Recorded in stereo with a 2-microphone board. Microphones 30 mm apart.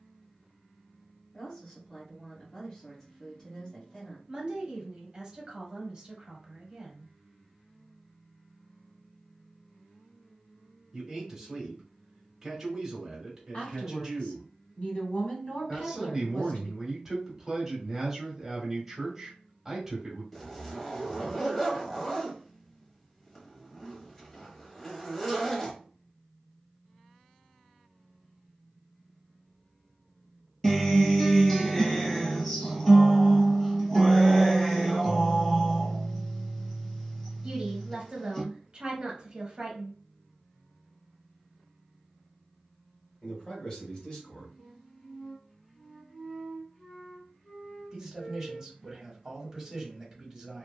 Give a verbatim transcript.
It also supplied the want of other sorts of food to those that fed on it. Monday evening, Esther called on Mister Crocker again. You ain't asleep. Catch a weasel at it, and Afterwards, catch a Jew. Neither woman nor peddler. That Sunday morning, be... when you took the pledge at Nazareth Avenue Church, I took it with... He is a long way home. Beauty, left alone, tried not to feel frightened. In the progress of his discord, these definitions would have all the precision that could be desired.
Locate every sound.
1.3 s a woman speaking: 15° left (ahead or behind), 1.4 m
4.3 s a woman speaking: 30° right (ahead or behind), 1.2 m
10.9 s a man speaking: 5° right (ahead or behind), 1.1 m
13.5 s a woman speaking: 40° left (ahead or behind), 1.6 m
15.7 s a man speaking: 15° right (ahead or behind), 1.1 m
20.3 s a zipper: 10° left (ahead or behind), 1.0 m
30.6 s a guitar: 10° left (ahead or behind), 1.2 m
37.4 s a woman speaking: 30° right (ahead or behind), 1.1 m
43.2 s a man speaking: 20° left (ahead or behind), 1.4 m
44.6 s a flute: 20° left (ahead or behind), 1.5 m
47.9 s a man speaking: 20° right (ahead or behind), 1.3 m